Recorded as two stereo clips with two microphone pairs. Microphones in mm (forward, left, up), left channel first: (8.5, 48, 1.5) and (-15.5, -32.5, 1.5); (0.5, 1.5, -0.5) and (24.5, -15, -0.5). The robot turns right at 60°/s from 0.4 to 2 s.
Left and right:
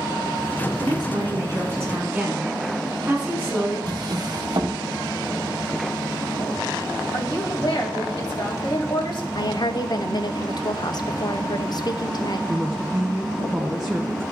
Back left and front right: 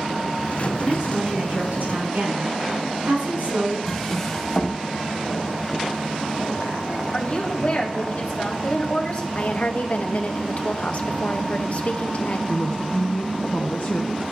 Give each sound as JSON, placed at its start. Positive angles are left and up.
{"t": 0.8, "sound": "a woman speaking", "azimuth_deg": -105, "distance_m": 5.0}
{"t": 3.9, "sound": "a drawer", "azimuth_deg": -135, "distance_m": 0.9}
{"t": 7.1, "sound": "a woman speaking", "azimuth_deg": 100, "distance_m": 2.5}
{"t": 9.3, "sound": "a woman speaking", "azimuth_deg": 105, "distance_m": 0.8}
{"t": 12.5, "sound": "a woman speaking", "azimuth_deg": 165, "distance_m": 0.8}